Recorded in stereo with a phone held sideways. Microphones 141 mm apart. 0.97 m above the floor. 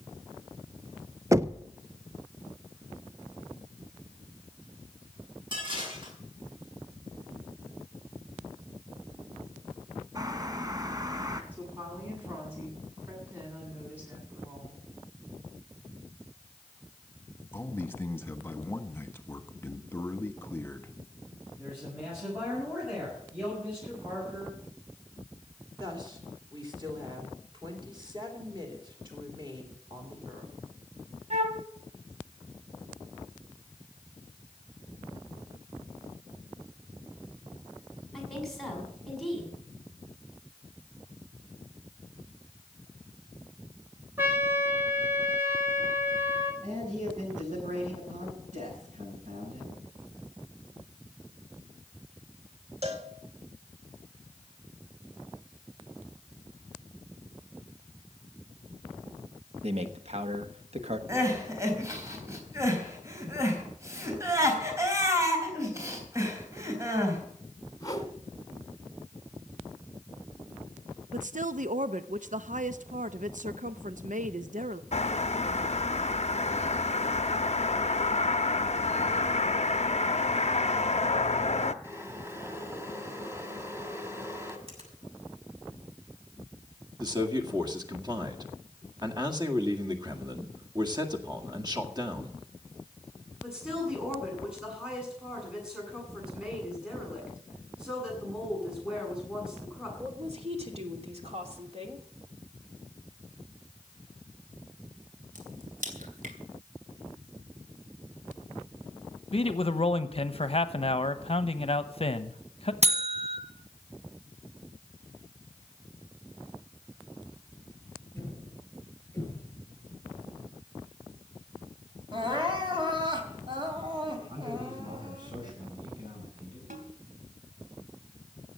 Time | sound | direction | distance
1.3 | knocking | 25° right (ahead or behind) | 0.6 m
5.5 | dishes clattering | 40° right (ahead or behind) | 6 m
10.2 | a bird | 30° right (ahead or behind) | 1.6 m
11.5 | a woman speaking | 10° right (ahead or behind) | 10 m
17.5 | a man speaking | 15° left (ahead or behind) | 1.3 m
21.6 | a man speaking | 15° right (ahead or behind) | 8.5 m
25.8 | a woman speaking | 35° right (ahead or behind) | 4 m
31.3 | a flute | 60° right (ahead or behind) | 1.6 m
38.1 | a woman speaking | centre (ahead or behind) | 6.5 m
44.2 | a trumpet | 15° right (ahead or behind) | 3 m
46.6 | a man speaking | 65° right (ahead or behind) | 6.5 m
52.8 | a cowbell | 55° right (ahead or behind) | 2 m
59.6 | a man speaking | 55° right (ahead or behind) | 1.4 m
61.1 | crying | 25° right (ahead or behind) | 4 m
67.8 | a whoosh | 25° left (ahead or behind) | 1.5 m
71.1 | a woman speaking | 75° right (ahead or behind) | 0.6 m
74.9 | a bird | 55° left (ahead or behind) | 0.7 m
81.8 | boiling | 20° right (ahead or behind) | 2.5 m
84.7 | a finger snap | 50° right (ahead or behind) | 7.5 m
87.0 | a man speaking | 30° right (ahead or behind) | 1.9 m
93.4 | a woman speaking | 5° right (ahead or behind) | 8 m
100.0 | a woman speaking | 50° right (ahead or behind) | 3 m
105.3 | a crack | 85° right | 3 m
109.3 | a man speaking | 50° left (ahead or behind) | 0.9 m
112.8 | a buzzer | 60° right (ahead or behind) | 1.4 m
118.2 | a thud | 20° left (ahead or behind) | 8.5 m
122.1 | crying | 40° right (ahead or behind) | 3 m
124.3 | a man speaking | 35° right (ahead or behind) | 9 m
126.7 | a snare drum | 80° right | 2.5 m